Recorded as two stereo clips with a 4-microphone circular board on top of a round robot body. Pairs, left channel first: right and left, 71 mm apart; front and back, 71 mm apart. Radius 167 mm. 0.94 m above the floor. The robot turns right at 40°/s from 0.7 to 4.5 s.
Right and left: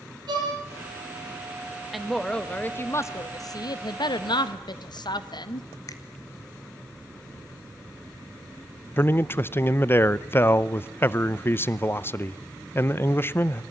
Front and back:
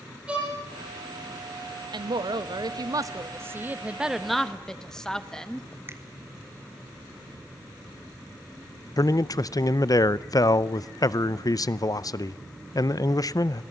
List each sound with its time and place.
0.3 s a violin: 105° left, 8 m
1.9 s a woman speaking: 175° left, 1.3 m; by 5.7 s 80° right, 1.3 m
5.9 s a finger snap: 120° right, 1.9 m
9.0 s a man speaking: 35° right, 0.6 m